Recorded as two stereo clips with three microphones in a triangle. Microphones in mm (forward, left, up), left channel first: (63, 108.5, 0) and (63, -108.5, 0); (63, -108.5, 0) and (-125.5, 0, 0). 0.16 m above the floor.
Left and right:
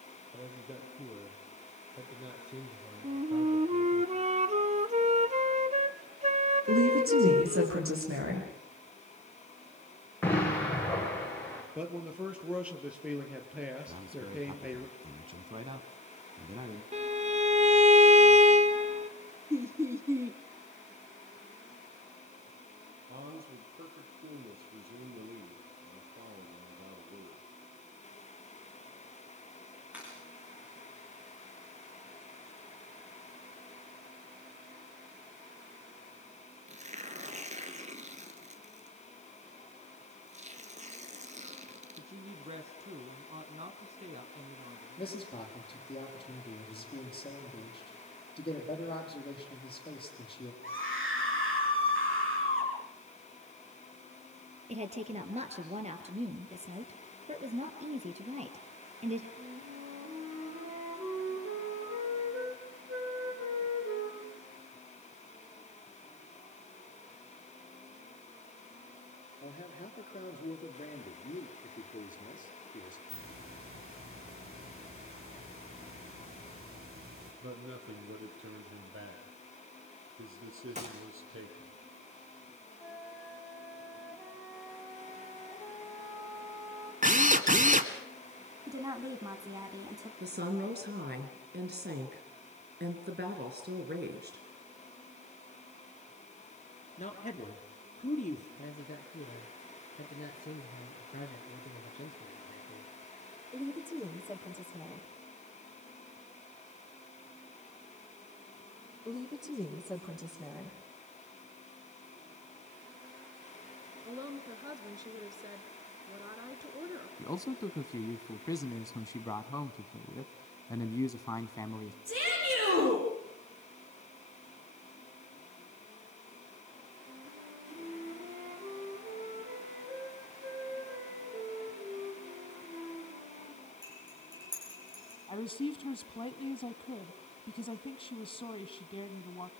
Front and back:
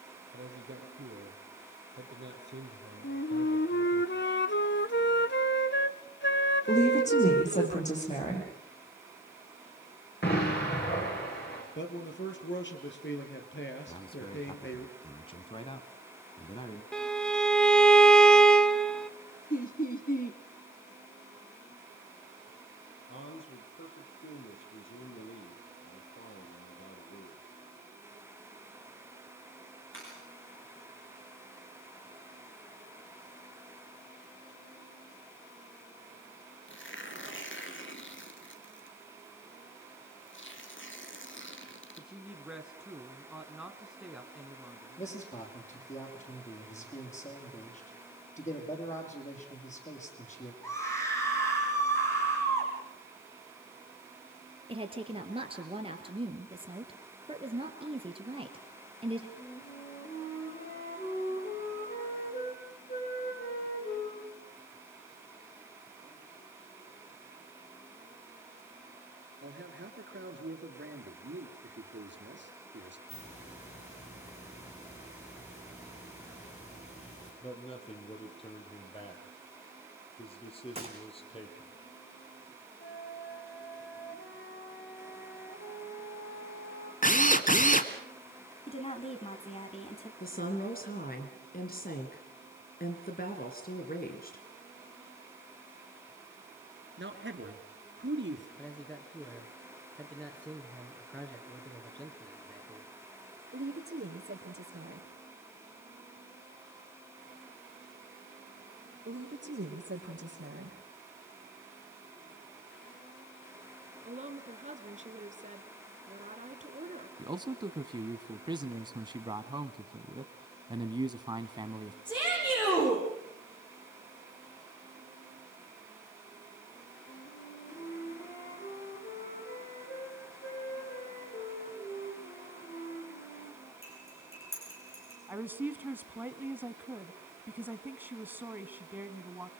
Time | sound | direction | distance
0.3 | a man speaking | 175° right | 4 m
3.0 | a flute | 35° right | 0.5 m
6.7 | a woman speaking | 85° right | 7.5 m
10.2 | an explosion | 10° left | 7 m
11.8 | a man speaking | 5° right | 3.5 m
13.9 | a man speaking | 65° right | 1.6 m
16.9 | a violin | 115° right | 0.8 m
19.5 | laughter | 15° right | 1.4 m
23.1 | a man speaking | 45° right | 3.5 m
29.9 | a camera shutter | 5° right | 7.5 m
36.7 | tearing paper | 35° right | 1.9 m
42.0 | a woman speaking | 125° right | 1.6 m
45.0 | a man speaking | 25° left | 6 m
50.6 | a scream | 105° right | 7.5 m
54.7 | a woman speaking | 145° right | 3 m
59.4 | a flute | 75° right | 5.5 m
69.4 | a man speaking | 135° left | 3 m
73.1 | a hiss | 90° right | 9.5 m
77.4 | a man speaking | 95° right | 4.5 m
80.8 | a gunshot | 145° right | 4 m
82.8 | a flute | 5° right | 5 m
87.0 | a drill | 60° right | 1.3 m
88.7 | a woman speaking | 40° right | 1.6 m
90.2 | a woman speaking | 65° right | 2.5 m
97.0 | a man speaking | 140° left | 3 m
98.6 | a man speaking | 50° left | 2.5 m
103.5 | a woman speaking | 170° right | 5 m
109.0 | a woman speaking | straight behind | 5 m
114.0 | a woman speaking | 160° right | 1.9 m
117.2 | a man speaking | 130° left | 1.0 m
122.0 | a shout | 100° right | 8 m
127.1 | a flute | 55° right | 5 m
133.8 | cutlery clinking | 20° right | 7.5 m
135.3 | a woman speaking | 85° left | 1.1 m